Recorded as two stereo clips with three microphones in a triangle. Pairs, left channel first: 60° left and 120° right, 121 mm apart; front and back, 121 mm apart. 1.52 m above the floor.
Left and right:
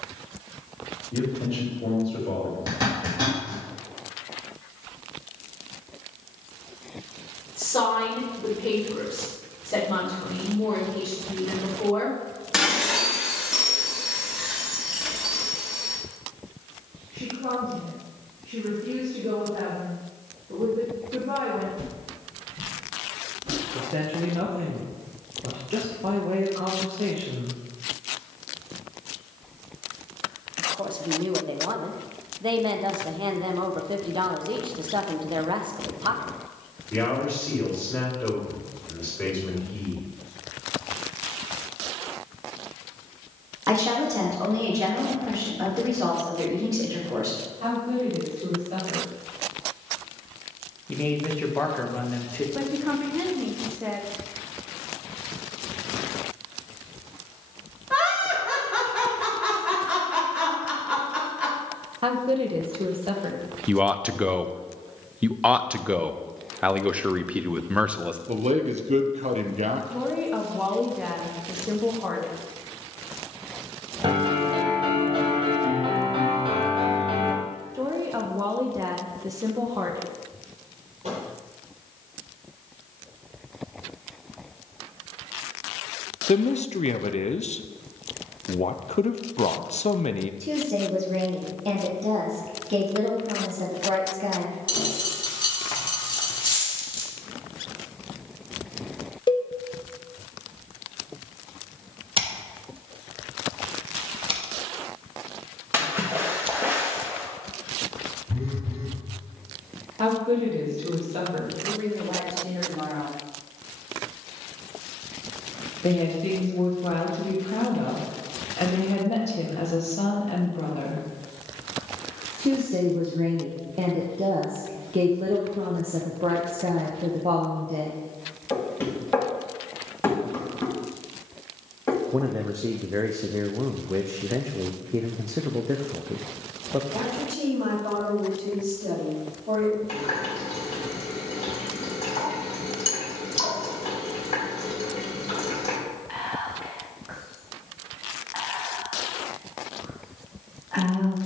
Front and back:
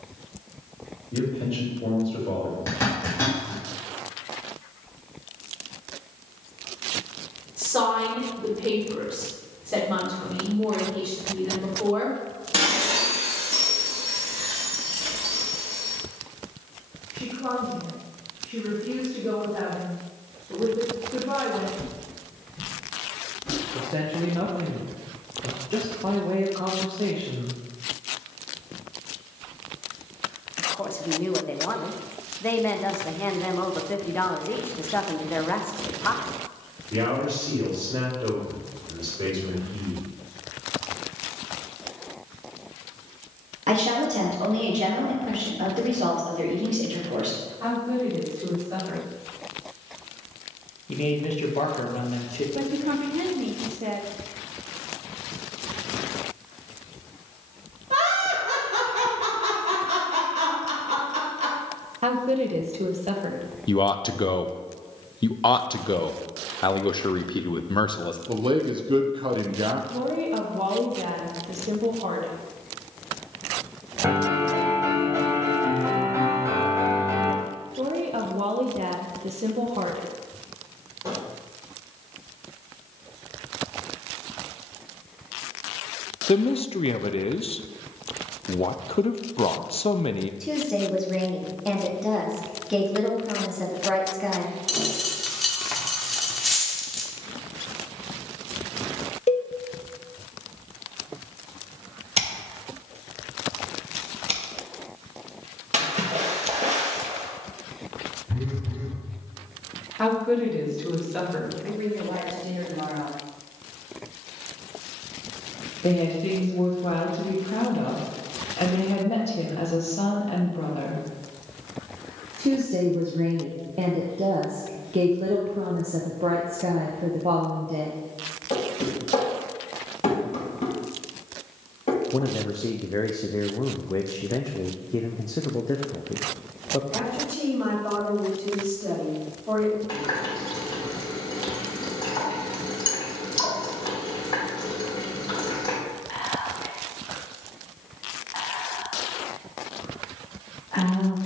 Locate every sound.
1.1 s a man speaking: 40° left, 3 m
2.7 s a zipper: 65° right, 3 m
7.6 s a woman speaking: 110° left, 2.5 m
12.5 s dishes clattering: 155° left, 1.6 m
17.1 s a woman speaking: 105° right, 3 m
21.8 s a whoosh: 85° right, 4.5 m
23.7 s a man speaking: 130° right, 1.2 m
30.6 s a woman speaking: 70° right, 1.0 m
36.9 s a man speaking: 135° left, 4 m
43.7 s a woman speaking: straight behind, 3 m
47.6 s a woman speaking: 125° right, 4 m
50.9 s a man speaking: 15° right, 1.4 m
52.5 s a woman speaking: 170° left, 1.0 m
57.9 s laughter: 160° left, 3 m
62.0 s a woman speaking: 155° right, 1.1 m
63.7 s a man speaking: 40° right, 0.5 m
68.3 s a man speaking: 135° right, 0.8 m
69.9 s a woman speaking: 160° left, 1.7 m
74.0 s a piano: 125° right, 1.9 m
77.7 s a woman speaking: 175° right, 0.9 m
81.0 s a microwave: 120° right, 4.5 m
86.3 s a man speaking: 40° left, 0.5 m
90.4 s a woman speaking: 95° right, 2 m
94.7 s a dropped coin: 90° left, 1.5 m
99.3 s a cowbell: 15° left, 0.7 m
102.2 s scissors: 155° right, 0.8 m
105.7 s a splash: 170° left, 1.6 m
108.3 s a phone buzzing: 105° right, 3 m
110.0 s a woman speaking: 95° right, 3 m
111.6 s a woman speaking: 175° left, 3 m
115.8 s a woman speaking: 30° left, 2 m
122.4 s a woman speaking: 150° right, 1.0 m
128.5 s knocking: 10° right, 1.9 m
132.1 s a man speaking: 55° right, 0.5 m
136.9 s a woman speaking: 110° right, 4 m
139.9 s a running tap: 50° left, 3 m
146.1 s whispering: 55° right, 1.9 m